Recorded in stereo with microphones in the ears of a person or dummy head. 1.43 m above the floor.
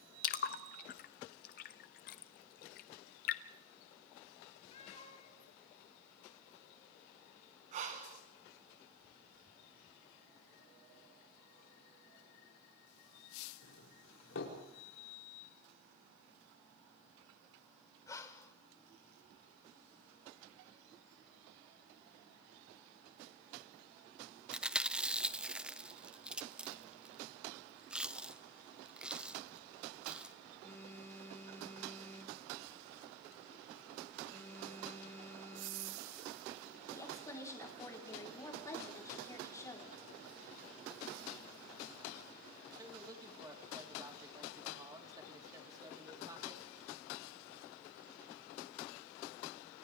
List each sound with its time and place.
0.2 s a splash: 45° left (ahead or behind), 0.7 m
4.7 s a cat meowing: 40° left (ahead or behind), 3 m
7.7 s breathing: 40° right (ahead or behind), 2 m
13.6 s a doorbell: 85° left, 6.5 m
18.1 s breathing: 20° left (ahead or behind), 1.5 m
24.5 s chewing: 5° right (ahead or behind), 0.7 m
30.6 s a phone buzzing: 15° left (ahead or behind), 1.5 m
36.9 s a woman speaking: 20° left (ahead or behind), 3.5 m
42.7 s a man speaking: 20° right (ahead or behind), 3.5 m